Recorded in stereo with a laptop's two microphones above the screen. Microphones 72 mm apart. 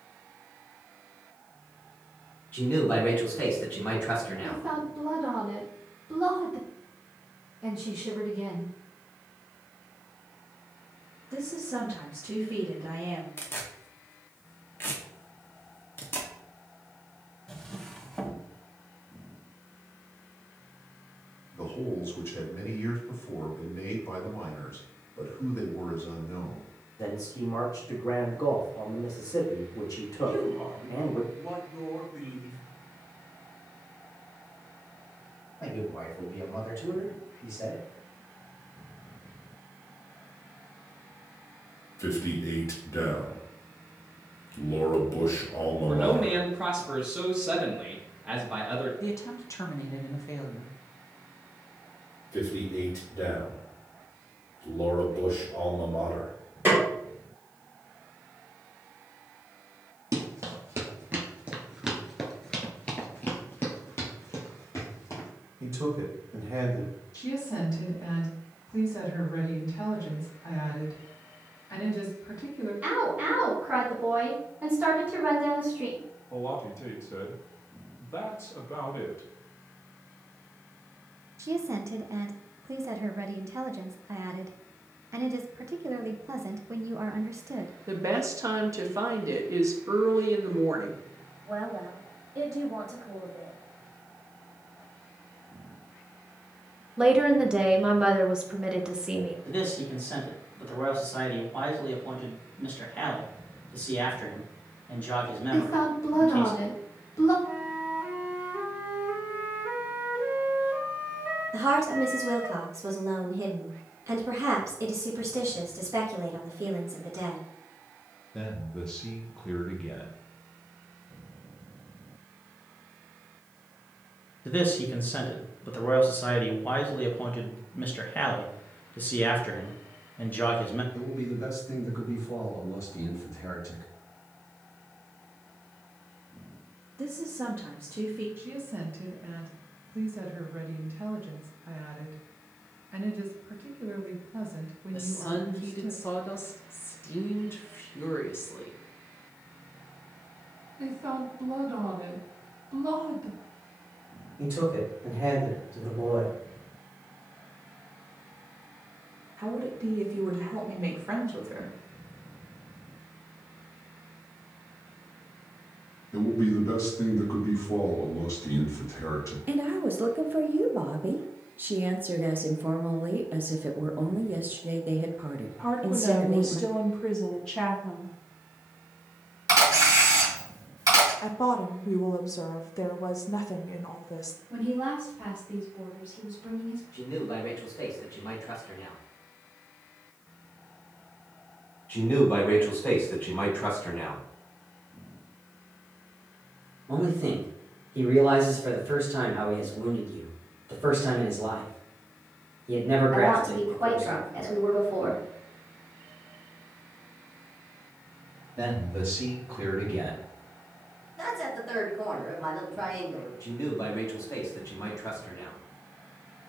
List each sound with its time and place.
2.5 s a man speaking: 30° left (ahead or behind), 2 m
4.4 s a woman speaking: 10° right (ahead or behind), 1.3 m
11.3 s a woman speaking: 35° right (ahead or behind), 1.3 m
13.4 s tearing paper: 35° left (ahead or behind), 1.0 m
17.5 s a drawer: 10° left (ahead or behind), 1.0 m
21.5 s a man speaking: 40° left (ahead or behind), 1.7 m
27.0 s a man speaking: 65° left (ahead or behind), 1.5 m
30.2 s a man speaking: centre (ahead or behind), 2.5 m
35.6 s a man speaking: 45° left (ahead or behind), 2 m
42.0 s a man speaking: 50° left (ahead or behind), 1.1 m
45.9 s a man speaking: 15° right (ahead or behind), 1.1 m
49.0 s a woman speaking: 50° left (ahead or behind), 0.8 m
52.3 s a man speaking: 55° left (ahead or behind), 2.0 m
56.6 s a snare drum: 30° right (ahead or behind), 2.5 m
60.1 s running footsteps: 50° right (ahead or behind), 1.4 m; by 65.3 s 55° left (ahead or behind), 2.5 m
65.6 s a man speaking: 45° right (ahead or behind), 1.1 m
67.1 s a woman speaking: 70° left (ahead or behind), 2.5 m
72.8 s a woman speaking: 25° right (ahead or behind), 1.2 m
76.3 s a man speaking: 40° left (ahead or behind), 1.3 m
81.4 s a woman speaking: 50° right (ahead or behind), 0.6 m
87.9 s a woman speaking: 55° right (ahead or behind), 0.8 m
91.5 s a woman speaking: 55° right (ahead or behind), 1.8 m
97.0 s a woman speaking: 15° right (ahead or behind), 0.6 m
99.5 s a man speaking: 25° left (ahead or behind), 1.7 m
105.5 s a woman speaking: 50° left (ahead or behind), 1.2 m
107.4 s a flute: 25° right (ahead or behind), 0.6 m
111.5 s a woman speaking: 45° right (ahead or behind), 1.4 m
118.3 s a man speaking: 10° left (ahead or behind), 0.5 m
124.5 s a man speaking: 30° left (ahead or behind), 0.6 m
130.9 s a man speaking: 60° left (ahead or behind), 2 m
137.0 s a woman speaking: 35° right (ahead or behind), 0.9 m
138.4 s a woman speaking: 35° right (ahead or behind), 0.9 m
144.9 s a woman speaking: 35° left (ahead or behind), 0.7 m
150.8 s a woman speaking: 75° right (ahead or behind), 2 m
154.4 s a man speaking: 25° right (ahead or behind), 1.7 m
159.4 s a woman speaking: 45° right (ahead or behind), 1.2 m
166.1 s a man speaking: 55° left (ahead or behind), 1.5 m
169.5 s a woman speaking: 30° right (ahead or behind), 0.5 m
175.6 s a woman speaking: 10° left (ahead or behind), 0.9 m
179.5 s a camera shutter: 65° right (ahead or behind), 2.5 m
181.2 s a woman speaking: 55° left (ahead or behind), 0.5 m
184.5 s a woman speaking: 20° right (ahead or behind), 2 m
186.9 s a man speaking: 60° left (ahead or behind), 1.2 m
191.9 s a man speaking: 30° left (ahead or behind), 2 m
196.9 s a man speaking: 40° right (ahead or behind), 2 m
203.1 s a woman speaking: 45° right (ahead or behind), 2 m
208.6 s a man speaking: 25° right (ahead or behind), 1.5 m
211.2 s a woman speaking: centre (ahead or behind), 2.5 m
213.4 s a man speaking: 50° left (ahead or behind), 1.5 m